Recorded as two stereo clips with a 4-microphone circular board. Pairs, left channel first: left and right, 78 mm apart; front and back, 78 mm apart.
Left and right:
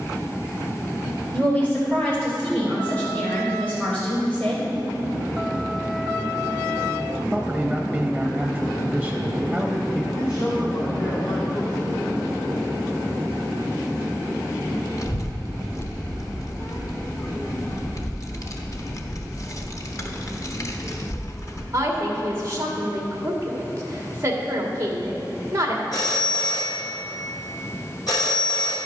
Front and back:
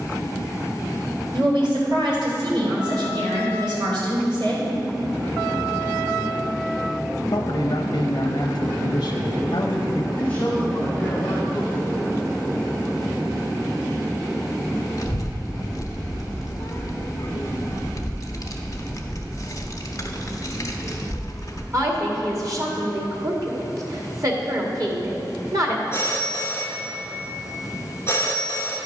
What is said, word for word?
"You will be surprised to see me on such an errand," Miss Marston would say. Property not being our natural condition, how did we push over for a better word? "I think he is shockingly corpulent," said Colonel Capefield. "Not at all."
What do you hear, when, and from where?
1.3 s a woman speaking: 165° left, 3 m
7.3 s a man speaking: straight ahead, 0.7 m
10.1 s a man speaking: 70° left, 1.9 m
15.0 s a child speaking: 45° left, 1.0 m
21.7 s a woman speaking: 140° right, 1.7 m
25.9 s a phone ringing: 60° left, 1.5 m